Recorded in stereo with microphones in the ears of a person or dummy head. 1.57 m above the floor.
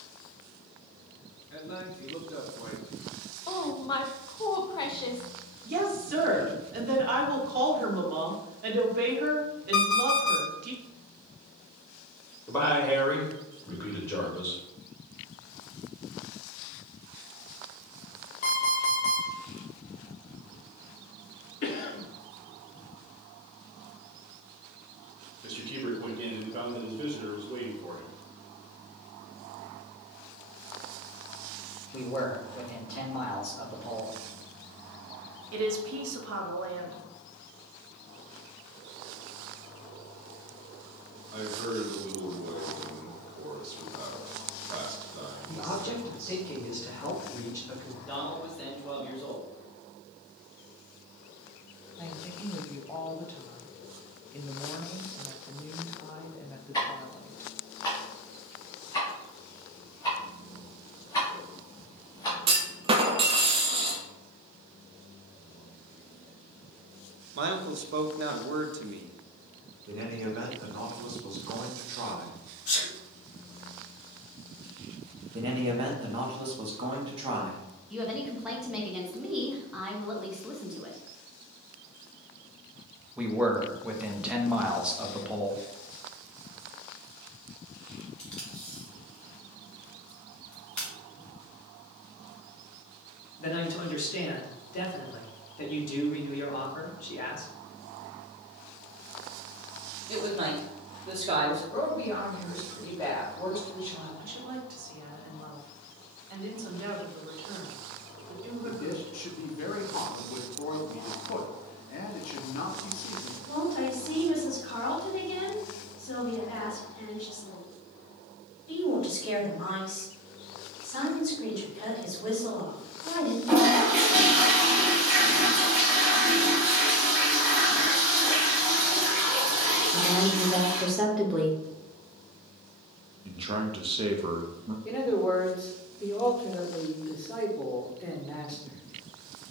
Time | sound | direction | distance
1.5 | a man speaking | 70° left (ahead or behind) | 1.5 m
3.5 | a woman speaking | 25° left (ahead or behind) | 0.6 m
5.7 | a woman speaking | 50° right (ahead or behind) | 1.2 m
9.7 | an alarm clock | 35° left (ahead or behind) | 1.9 m
12.5 | a man speaking | 10° left (ahead or behind) | 1.3 m
18.4 | an alarm clock | 45° left (ahead or behind) | 0.8 m
21.6 | a cough | 50° left (ahead or behind) | 0.5 m
25.4 | a man speaking | 25° right (ahead or behind) | 0.9 m
31.9 | a man speaking | 60° left (ahead or behind) | 1.7 m
35.5 | a woman speaking | 90° right | 0.9 m
41.3 | a man speaking | 55° right (ahead or behind) | 1.3 m
45.5 | a man speaking | 15° left (ahead or behind) | 1.4 m
48.1 | a man speaking | centre (ahead or behind) | 0.8 m
52.0 | a woman speaking | 15° left (ahead or behind) | 0.7 m
56.7 | ticking | 20° left (ahead or behind) | 1.2 m
62.5 | a clunk | 30° right (ahead or behind) | 0.5 m
67.3 | a man speaking | 70° right (ahead or behind) | 0.5 m
69.9 | a man speaking | 70° right (ahead or behind) | 1.1 m
72.7 | a sneeze | 50° left (ahead or behind) | 1.3 m
75.3 | a man speaking | 35° right (ahead or behind) | 0.7 m
77.9 | a woman speaking | 5° right (ahead or behind) | 0.7 m
83.2 | a man speaking | 10° right (ahead or behind) | 0.6 m
88.2 | tape being pulled | centre (ahead or behind) | 1.0 m
93.4 | a man speaking | 45° left (ahead or behind) | 1.0 m
100.1 | a man speaking | 35° right (ahead or behind) | 0.7 m
101.7 | a woman speaking | 20° left (ahead or behind) | 1.7 m
104.2 | a woman speaking | 55° right (ahead or behind) | 1.0 m
108.6 | a man speaking | 45° left (ahead or behind) | 0.7 m
113.5 | a woman speaking | 45° left (ahead or behind) | 1.8 m
118.7 | a woman speaking | 60° left (ahead or behind) | 1.9 m
123.5 | a toilet flushing | 10° right (ahead or behind) | 1.0 m
129.9 | a woman speaking | centre (ahead or behind) | 0.5 m
133.2 | a man speaking | 35° right (ahead or behind) | 0.5 m
134.8 | a man speaking | 5° left (ahead or behind) | 0.6 m